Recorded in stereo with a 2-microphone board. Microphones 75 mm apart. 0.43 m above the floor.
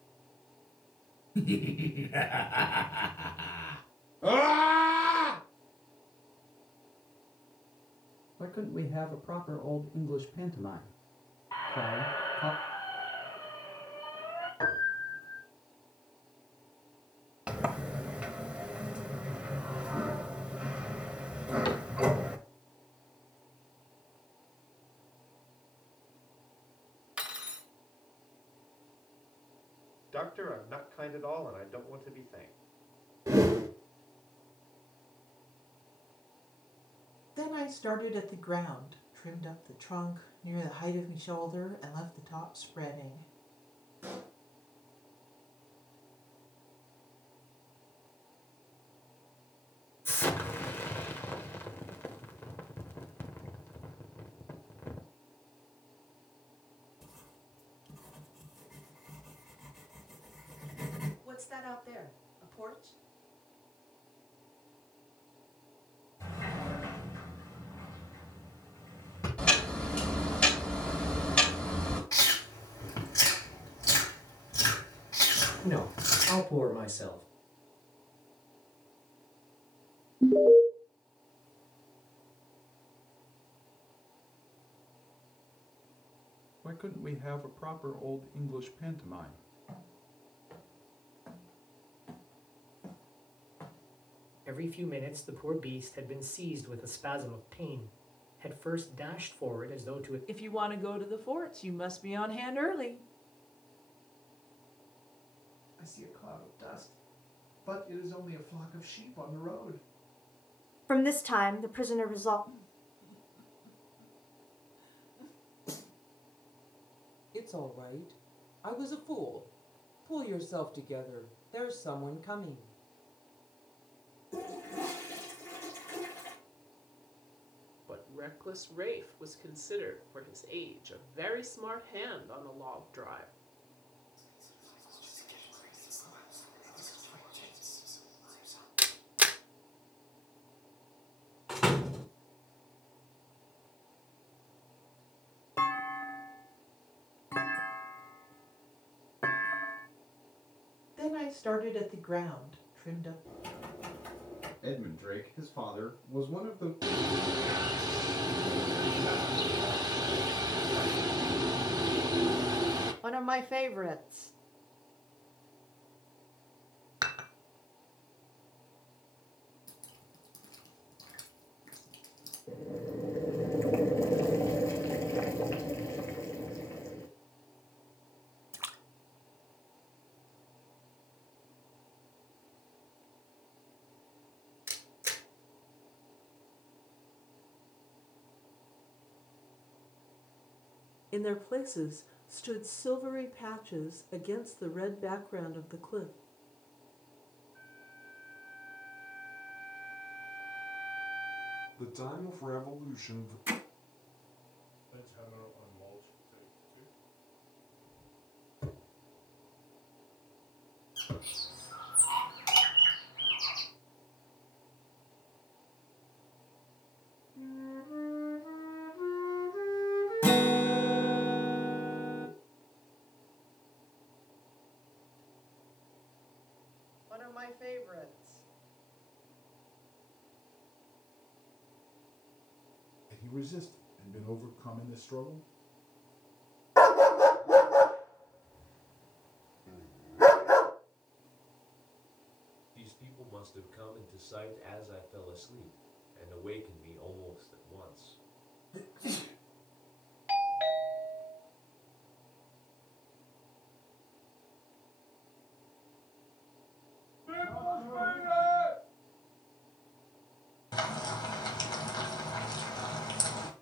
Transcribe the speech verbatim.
Why couldn't we have a proper Old English pantomime? Clown, cop. Doctor, I'm not kind at all, and I don't want to be thanked. Then I started at the ground, trimmed up the trunk near the height of my shoulder, and left the top spreading. What's that out there? A porch? No, I'll pour myself. Why couldn't we have a proper Old English pantomime? Every few minutes, the poor beast had been seized with a spasm of pain, had first dashed forward as though to... If you want to go to the forts, you must be on hand early. I see a cloud of dust, but it is only a flock of sheep on the road. From this time, the prisoner resolved... It's all right. I was a fool. Pull yourself together. There's someone coming. But reckless Rafe was considered, for his age, a very smart hand on the log drive. Then I started at the ground, trimmed up. Edmund Drake, his father, was one of the... One of my favorites. In their places stood silvery patches against the red background of the cliff. The time of revolution. One of my favorites. Had he resisted and been overcome in the struggle? These people must have come into sight as I fell asleep, and awakened me almost at once.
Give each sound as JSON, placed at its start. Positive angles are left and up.
{"t": 1.4, "sound": "laughter", "side_deg": 40, "distance_m": 1.9}
{"t": 4.2, "sound": "a scream", "side_deg": 15, "distance_m": 4.5}
{"t": 8.4, "sound": "a man speaking", "side_deg": 70, "distance_m": 4.0}
{"t": 11.5, "sound": "a squeak", "side_deg": 55, "distance_m": 1.9}
{"t": 14.6, "sound": "a piano", "side_deg": 70, "distance_m": 1.5}
{"t": 17.5, "sound": "a sliding door", "side_deg": -15, "distance_m": 0.9}
{"t": 21.6, "sound": "a cupboard door", "side_deg": 80, "distance_m": 1.1}
{"t": 27.2, "sound": "cutlery clinking", "side_deg": -15, "distance_m": 1.2}
{"t": 30.1, "sound": "a man speaking", "side_deg": 20, "distance_m": 2.0}
{"t": 33.3, "sound": "a whoosh", "side_deg": -45, "distance_m": 0.9}
{"t": 37.4, "sound": "a woman speaking", "side_deg": 75, "distance_m": 3.0}
{"t": 44.0, "sound": "a pop", "side_deg": -30, "distance_m": 2.0}
{"t": 50.0, "sound": "an explosion", "side_deg": 30, "distance_m": 1.0}
{"t": 57.0, "sound": "writing", "side_deg": -5, "distance_m": 1.7}
{"t": 61.2, "sound": "a woman speaking", "side_deg": 0, "distance_m": 6.0}
{"t": 66.2, "sound": "a sliding door", "side_deg": 40, "distance_m": 6.5}
{"t": 69.4, "sound": "ticking", "side_deg": 15, "distance_m": 2.0}
{"t": 72.1, "sound": "chewing", "side_deg": 50, "distance_m": 2.5}
{"t": 75.6, "sound": "a man speaking", "side_deg": 35, "distance_m": 3.5}
{"t": 80.2, "sound": "an alarm", "side_deg": -10, "distance_m": 0.9}
{"t": 86.6, "sound": "a man speaking", "side_deg": 0, "distance_m": 1.4}
{"t": 89.7, "sound": "footsteps", "side_deg": -20, "distance_m": 3.0}
{"t": 94.5, "sound": "a man speaking", "side_deg": -25, "distance_m": 1.5}
{"t": 100.3, "sound": "a woman speaking", "side_deg": 15, "distance_m": 0.8}
{"t": 105.8, "sound": "a man speaking", "side_deg": 40, "distance_m": 2.5}
{"t": 110.9, "sound": "a woman speaking", "side_deg": 25, "distance_m": 0.8}
{"t": 112.5, "sound": "a giggle", "side_deg": 65, "distance_m": 4.0}
{"t": 115.7, "sound": "a snare drum", "side_deg": 45, "distance_m": 0.9}
{"t": 117.3, "sound": "a woman speaking", "side_deg": 60, "distance_m": 1.8}
{"t": 124.3, "sound": "a toilet flushing", "side_deg": 30, "distance_m": 6.0}
{"t": 127.9, "sound": "a woman speaking", "side_deg": -40, "distance_m": 1.2}
{"t": 134.2, "sound": "whispering", "side_deg": 55, "distance_m": 4.5}
{"t": 138.8, "sound": "a camera shutter", "side_deg": -20, "distance_m": 0.6}
{"t": 141.5, "sound": "a door slam", "side_deg": -5, "distance_m": 1.0}
{"t": 145.6, "sound": "a clunk", "side_deg": 35, "distance_m": 0.5}
{"t": 151.0, "sound": "a woman speaking", "side_deg": 10, "distance_m": 2.0}
{"t": 153.2, "sound": "typing on a keyboard", "side_deg": 20, "distance_m": 5.5}
{"t": 154.6, "sound": "a man speaking", "side_deg": 60, "distance_m": 5.0}
{"t": 156.8, "sound": "a bird", "side_deg": -60, "distance_m": 1.0}
{"t": 163.0, "sound": "a woman speaking", "side_deg": -15, "distance_m": 0.9}
{"t": 167.0, "sound": "dishes clattering", "side_deg": -65, "distance_m": 1.1}
{"t": 169.7, "sound": "dripping", "side_deg": 60, "distance_m": 1.9}
{"t": 172.5, "sound": "boiling", "side_deg": 40, "distance_m": 1.2}
{"t": 178.5, "sound": "a splash", "side_deg": -35, "distance_m": 0.6}
{"t": 184.7, "sound": "a camera shutter", "side_deg": -35, "distance_m": 1.5}
{"t": 191.1, "sound": "a woman speaking", "side_deg": 30, "distance_m": 0.9}
{"t": 197.6, "sound": "a flute", "side_deg": 5, "distance_m": 4.5}
{"t": 201.8, "sound": "a man speaking", "side_deg": 65, "distance_m": 3.5}
{"t": 203.5, "sound": "hammering", "side_deg": -25, "distance_m": 1.5}
{"t": 204.9, "sound": "hammering", "side_deg": 60, "distance_m": 5.5}
{"t": 211.0, "sound": "a bird", "side_deg": 65, "distance_m": 1.5}
{"t": 217.4, "sound": "a flute", "side_deg": 65, "distance_m": 5.0}
{"t": 220.2, "sound": "a guitar", "side_deg": 30, "distance_m": 1.7}
{"t": 227.1, "sound": "a woman speaking", "side_deg": -15, "distance_m": 2.0}
{"t": 233.1, "sound": "a man speaking", "side_deg": 40, "distance_m": 1.4}
{"t": 236.8, "sound": "a dog barking", "side_deg": 40, "distance_m": 1.2}
{"t": 242.8, "sound": "a man speaking", "side_deg": 5, "distance_m": 6.0}
{"t": 248.7, "sound": "a sneeze", "side_deg": 65, "distance_m": 3.0}
{"t": 250.3, "sound": "a doorbell", "side_deg": -20, "distance_m": 1.4}
{"t": 257.3, "sound": "a shout", "side_deg": 30, "distance_m": 5.0}
{"t": 260.7, "sound": "frying", "side_deg": 70, "distance_m": 1.4}